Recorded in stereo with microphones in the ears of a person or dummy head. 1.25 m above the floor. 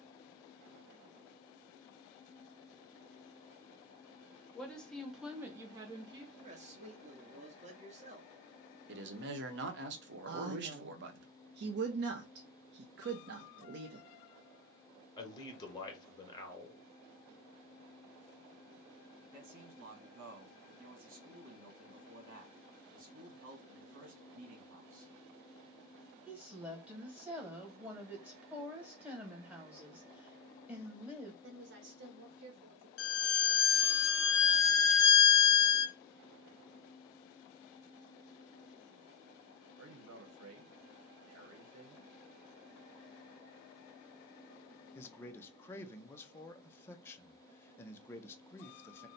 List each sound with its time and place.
4.5 s a woman speaking: centre (ahead or behind), 0.9 m; by 6.3 s 20° right (ahead or behind), 0.7 m
6.4 s a man speaking: 35° right (ahead or behind), 0.8 m
8.9 s a man speaking: 55° right (ahead or behind), 0.8 m
10.3 s a woman speaking: 55° right (ahead or behind), 0.5 m
15.2 s a man speaking: 25° left (ahead or behind), 1.2 m
19.3 s a man speaking: 75° right (ahead or behind), 1.5 m
26.3 s a woman speaking: 10° right (ahead or behind), 1.1 m
31.4 s a woman speaking: 60° right (ahead or behind), 1.2 m
33.0 s a violin: 55° left (ahead or behind), 0.6 m
39.8 s a man speaking: 75° right (ahead or behind), 1.1 m
45.0 s a man speaking: 20° left (ahead or behind), 0.5 m